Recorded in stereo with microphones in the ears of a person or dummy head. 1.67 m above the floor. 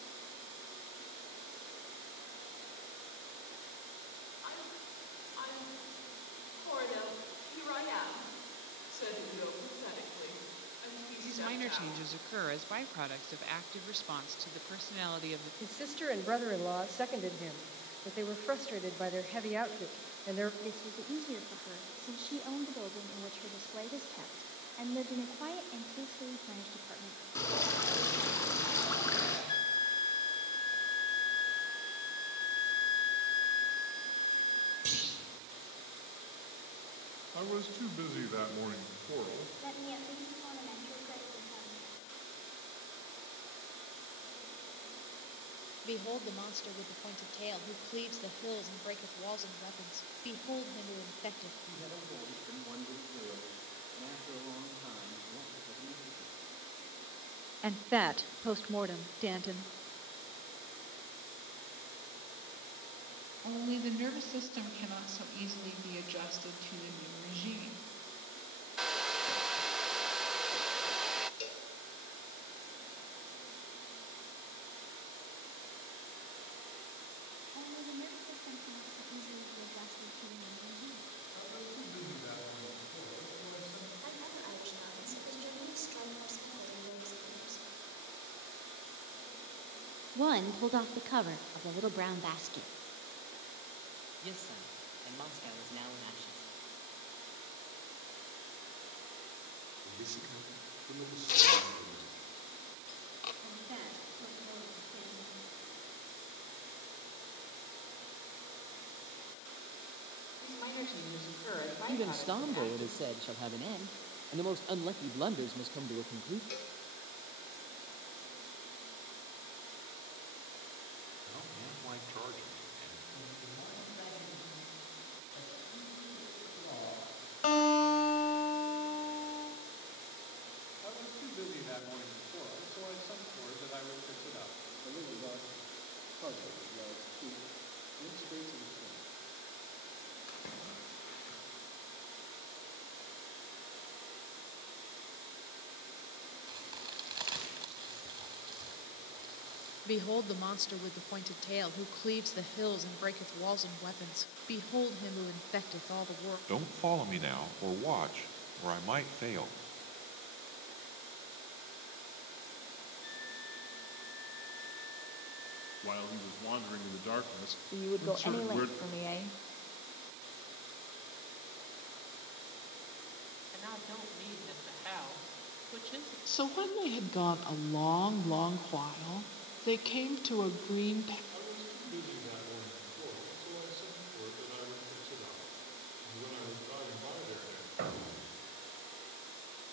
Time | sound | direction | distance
4.4 | a woman speaking | 65° left (ahead or behind) | 6.5 m
11.2 | a woman speaking | 50° right (ahead or behind) | 0.9 m
15.6 | a woman speaking | 5° right (ahead or behind) | 1.6 m
20.6 | a woman speaking | 5° right (ahead or behind) | 1.1 m
27.4 | dripping | 20° left (ahead or behind) | 5 m
29.5 | a flute | 25° left (ahead or behind) | 9 m
34.9 | a clunk | 45° right (ahead or behind) | 7.5 m
37.3 | a man speaking | 60° right (ahead or behind) | 2.5 m
39.6 | a woman speaking | 10° left (ahead or behind) | 6 m
45.8 | a woman speaking | 35° left (ahead or behind) | 1.2 m
51.7 | a man speaking | 20° right (ahead or behind) | 3 m
57.6 | a woman speaking | 5° right (ahead or behind) | 0.5 m
63.4 | a woman speaking | 50° right (ahead or behind) | 3 m
68.8 | a hair dryer | centre (ahead or behind) | 0.5 m
71.4 | a cowbell | 35° left (ahead or behind) | 3.5 m
77.5 | a woman speaking | 80° right | 2 m
81.3 | a man speaking | 60° left (ahead or behind) | 7.5 m
84.0 | a woman speaking | 80° right | 6.5 m
90.2 | a woman speaking | 55° right (ahead or behind) | 0.8 m
94.2 | a man speaking | 35° right (ahead or behind) | 2 m
99.8 | a man speaking | 80° right | 4.5 m
101.3 | a zipper | 45° left (ahead or behind) | 1.7 m
103.4 | a woman speaking | 35° right (ahead or behind) | 4.5 m
110.4 | a woman speaking | 25° left (ahead or behind) | 5.5 m
111.9 | a man speaking | 25° right (ahead or behind) | 0.7 m
116.5 | a cowbell | 55° left (ahead or behind) | 2.0 m
121.3 | a man speaking | 40° right (ahead or behind) | 3.5 m
123.1 | a man speaking | 50° left (ahead or behind) | 9.5 m
127.4 | a guitar | 45° left (ahead or behind) | 5 m
130.8 | a man speaking | 15° left (ahead or behind) | 4.5 m
134.8 | a man speaking | 20° right (ahead or behind) | 3.5 m
140.3 | a splash | 55° left (ahead or behind) | 5 m
146.5 | a crack | 20° right (ahead or behind) | 5 m
149.8 | a woman speaking | 55° left (ahead or behind) | 0.8 m
156.5 | a man speaking | 40° right (ahead or behind) | 1.4 m
163.0 | a flute | 60° left (ahead or behind) | 7.5 m
165.8 | a man speaking | 60° left (ahead or behind) | 1.6 m
167.7 | a woman speaking | 15° left (ahead or behind) | 0.8 m
173.5 | a woman speaking | 5° right (ahead or behind) | 4 m
176.3 | a woman speaking | 30° left (ahead or behind) | 1.2 m
181.3 | a man speaking | 35° right (ahead or behind) | 6 m
187.8 | a thud | 55° right (ahead or behind) | 3 m